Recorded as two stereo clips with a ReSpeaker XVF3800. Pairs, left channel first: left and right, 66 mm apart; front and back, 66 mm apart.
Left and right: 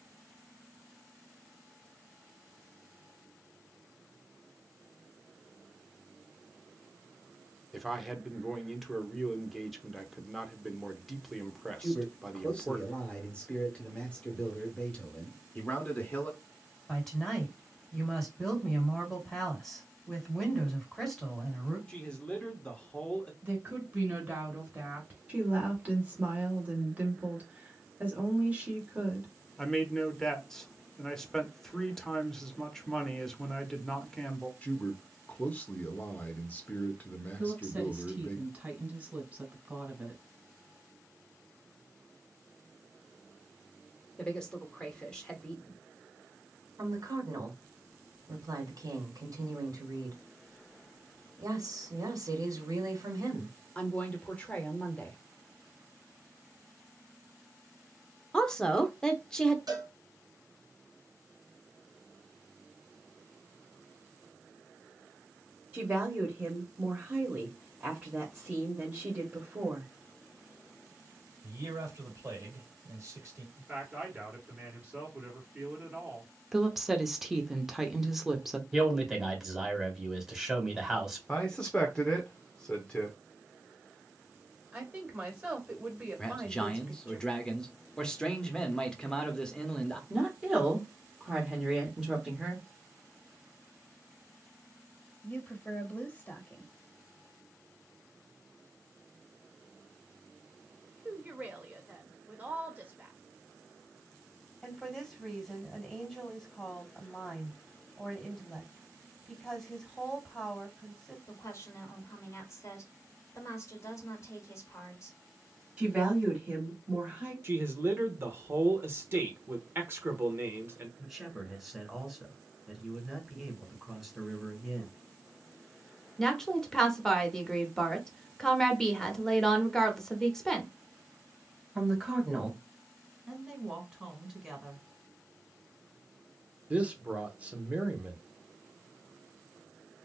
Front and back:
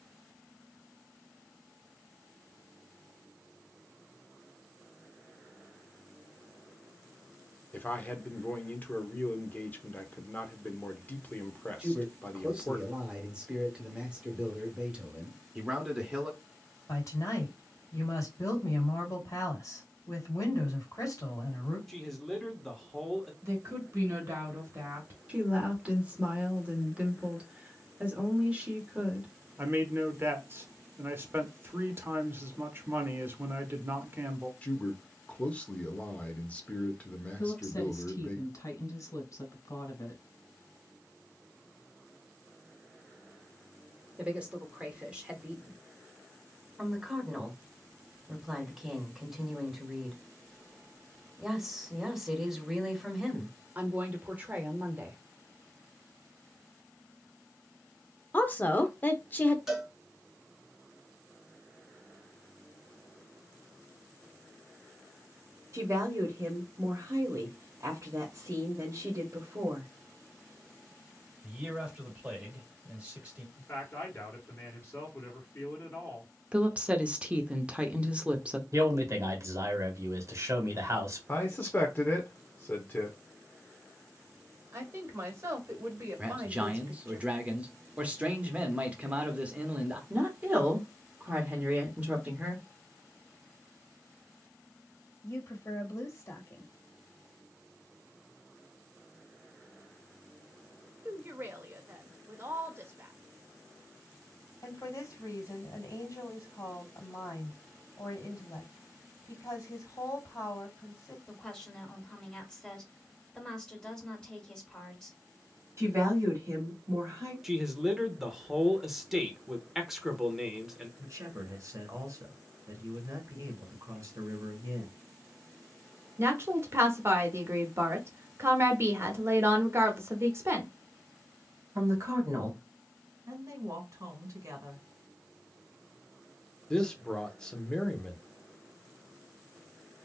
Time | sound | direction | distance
7.7 | a man speaking | 5° left | 0.8 m
11.8 | a man speaking | 135° left | 1.4 m
15.6 | a man speaking | 115° left | 1.0 m
16.9 | a woman speaking | 10° left | 2.5 m
21.9 | a man speaking | 80° left | 1.1 m
23.4 | a woman speaking | 145° right | 2.5 m
25.3 | a woman speaking | 130° right | 1.5 m
29.6 | a man speaking | 165° left | 0.9 m
34.6 | a man speaking | 50° left | 0.8 m
37.4 | a woman speaking | 25° right | 1.6 m
44.2 | a woman speaking | 145° left | 1.3 m
46.8 | a woman speaking | 100° right | 2 m
53.8 | a woman speaking | 140° left | 1.2 m
58.3 | a woman speaking | 25° left | 0.8 m
59.7 | a cowbell | 95° right | 2 m
65.7 | a woman speaking | 150° right | 1.2 m
71.4 | a man speaking | 115° right | 2 m
73.5 | a man speaking | 30° right | 1.6 m
76.5 | a woman speaking | 170° right | 0.7 m
78.7 | a man speaking | 170° right | 1.7 m
81.3 | a man speaking | 30° left | 0.8 m
84.7 | a woman speaking | 145° right | 2 m
86.2 | a man speaking | 150° left | 1.0 m
90.1 | a woman speaking | 150° right | 1.2 m
95.2 | a woman speaking | 30° left | 1.7 m
101.0 | a woman speaking | 140° right | 1.0 m
104.6 | a woman speaking | 10° left | 2 m
111.3 | a woman speaking | 75° left | 1.8 m
115.8 | a woman speaking | 160° right | 1.9 m
117.4 | a man speaking | 100° right | 1.1 m
121.0 | a man speaking | 170° right | 1.9 m
126.2 | a woman speaking | 170° left | 0.9 m
131.8 | a woman speaking | 160° right | 1.8 m
133.3 | a woman speaking | 170° right | 1.7 m
136.7 | a man speaking | 60° right | 0.8 m